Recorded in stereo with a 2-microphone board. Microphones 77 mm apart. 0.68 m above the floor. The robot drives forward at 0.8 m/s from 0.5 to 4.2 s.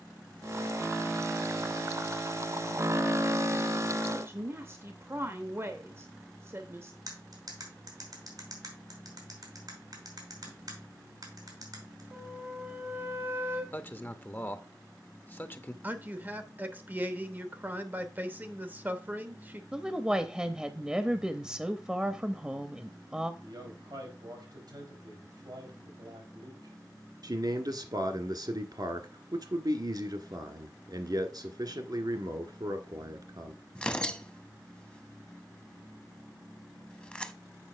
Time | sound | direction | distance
4.1 | a woman speaking | 35° right (ahead or behind) | 0.7 m
7.1 | cutlery clinking | 60° right (ahead or behind) | 2.5 m
12.1 | a flute | 30° right (ahead or behind) | 0.9 m
13.7 | a man speaking | 25° left (ahead or behind) | 0.7 m
15.8 | a man speaking | 25° right (ahead or behind) | 0.9 m
19.7 | a woman speaking | 10° right (ahead or behind) | 0.6 m
23.4 | a man speaking | 70° right (ahead or behind) | 3.5 m
27.2 | a man speaking | 60° right (ahead or behind) | 1.2 m
33.8 | tearing paper | 15° left (ahead or behind) | 0.7 m